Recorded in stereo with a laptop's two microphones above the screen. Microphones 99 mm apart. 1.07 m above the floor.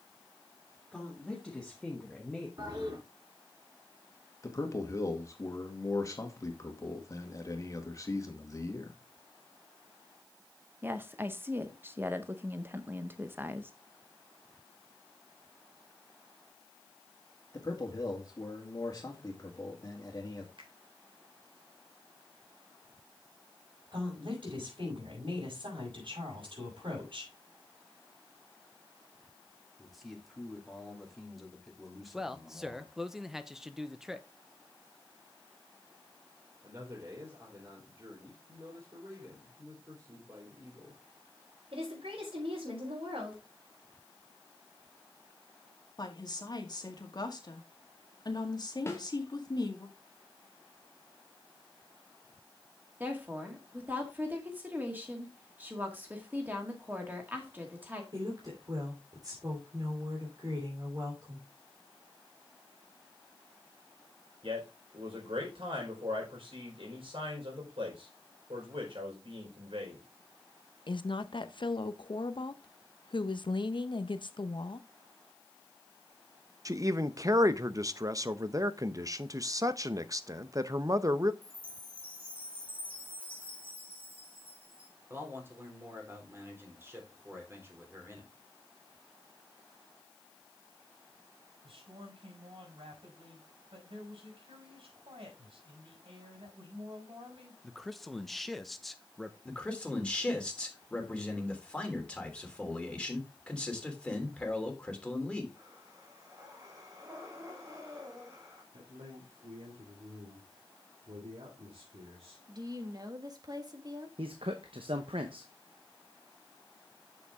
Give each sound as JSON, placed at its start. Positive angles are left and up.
{"t": 0.9, "sound": "a woman speaking", "side_deg": 5, "distance_m": 1.8}
{"t": 2.6, "sound": "a toilet flushing", "side_deg": -50, "distance_m": 4.0}
{"t": 4.4, "sound": "a man speaking", "side_deg": 35, "distance_m": 2.0}
{"t": 10.8, "sound": "a woman speaking", "side_deg": -25, "distance_m": 0.7}
{"t": 17.5, "sound": "a man speaking", "side_deg": 35, "distance_m": 2.5}
{"t": 20.6, "sound": "a finger snap", "side_deg": -70, "distance_m": 3.5}
{"t": 23.9, "sound": "a woman speaking", "side_deg": -60, "distance_m": 6.0}
{"t": 29.8, "sound": "a man speaking", "side_deg": 0, "distance_m": 2.5}
{"t": 32.1, "sound": "a man speaking", "side_deg": -5, "distance_m": 0.5}
{"t": 36.6, "sound": "a man speaking", "side_deg": -40, "distance_m": 3.5}
{"t": 41.7, "sound": "a woman speaking", "side_deg": -80, "distance_m": 4.0}
{"t": 46.0, "sound": "a woman speaking", "side_deg": 50, "distance_m": 2.0}
{"t": 48.9, "sound": "a snare drum", "side_deg": 30, "distance_m": 2.5}
{"t": 53.0, "sound": "a woman speaking", "side_deg": -20, "distance_m": 1.8}
{"t": 58.1, "sound": "a woman speaking", "side_deg": -45, "distance_m": 3.5}
{"t": 64.4, "sound": "a man speaking", "side_deg": -70, "distance_m": 4.0}
{"t": 70.9, "sound": "a woman speaking", "side_deg": 60, "distance_m": 0.8}
{"t": 76.7, "sound": "a man speaking", "side_deg": -35, "distance_m": 0.7}
{"t": 81.4, "sound": "a chime", "side_deg": -80, "distance_m": 3.5}
{"t": 85.1, "sound": "a man speaking", "side_deg": -25, "distance_m": 4.0}
{"t": 91.6, "sound": "a man speaking", "side_deg": -75, "distance_m": 5.0}
{"t": 97.6, "sound": "a man speaking", "side_deg": 0, "distance_m": 0.7}
{"t": 99.5, "sound": "a man speaking", "side_deg": 10, "distance_m": 3.0}
{"t": 105.5, "sound": "breathing", "side_deg": -40, "distance_m": 2.5}
{"t": 108.7, "sound": "a man speaking", "side_deg": -85, "distance_m": 2.5}
{"t": 112.5, "sound": "a woman speaking", "side_deg": -45, "distance_m": 1.7}
{"t": 114.2, "sound": "a man speaking", "side_deg": -70, "distance_m": 0.8}